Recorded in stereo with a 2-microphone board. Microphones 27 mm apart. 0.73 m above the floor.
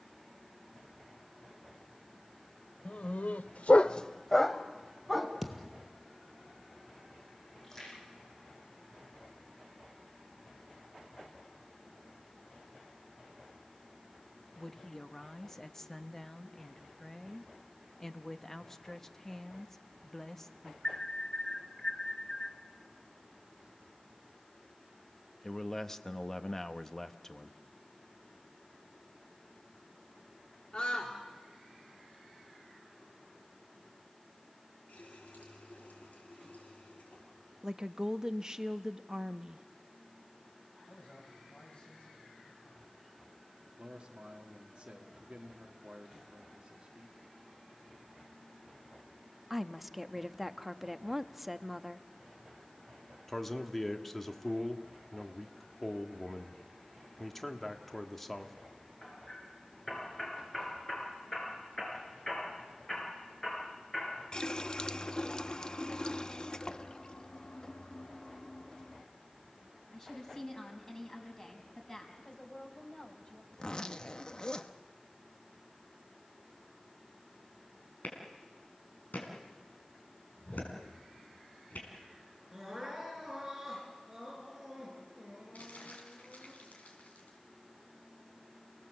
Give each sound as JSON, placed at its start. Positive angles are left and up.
{"t": 2.9, "sound": "a dog barking", "side_deg": 55, "distance_m": 1.2}
{"t": 5.4, "sound": "a thud", "side_deg": -5, "distance_m": 2.0}
{"t": 7.6, "sound": "a splash", "side_deg": 20, "distance_m": 9.5}
{"t": 14.6, "sound": "a woman speaking", "side_deg": 15, "distance_m": 0.8}
{"t": 20.8, "sound": "an alarm", "side_deg": 25, "distance_m": 1.9}
{"t": 25.4, "sound": "a man speaking", "side_deg": 20, "distance_m": 0.9}
{"t": 30.7, "sound": "a scream", "side_deg": 40, "distance_m": 2.0}
{"t": 34.9, "sound": "a running tap", "side_deg": 75, "distance_m": 8.0}
{"t": 37.6, "sound": "a woman speaking", "side_deg": -20, "distance_m": 0.6}
{"t": 40.9, "sound": "a man speaking", "side_deg": 50, "distance_m": 4.0}
{"t": 43.8, "sound": "a man speaking", "side_deg": -35, "distance_m": 1.6}
{"t": 49.5, "sound": "a woman speaking", "side_deg": -5, "distance_m": 0.8}
{"t": 53.3, "sound": "a man speaking", "side_deg": 10, "distance_m": 1.6}
{"t": 59.0, "sound": "hammering", "side_deg": 25, "distance_m": 7.5}
{"t": 64.3, "sound": "a running tap", "side_deg": 30, "distance_m": 0.6}
{"t": 69.9, "sound": "a woman speaking", "side_deg": 20, "distance_m": 5.0}
{"t": 72.2, "sound": "a woman speaking", "side_deg": 25, "distance_m": 4.5}
{"t": 73.5, "sound": "a zipper", "side_deg": 35, "distance_m": 1.0}
{"t": 78.0, "sound": "a clap", "side_deg": 85, "distance_m": 5.0}
{"t": 82.5, "sound": "crying", "side_deg": -10, "distance_m": 8.5}
{"t": 85.5, "sound": "crumpling", "side_deg": 70, "distance_m": 5.0}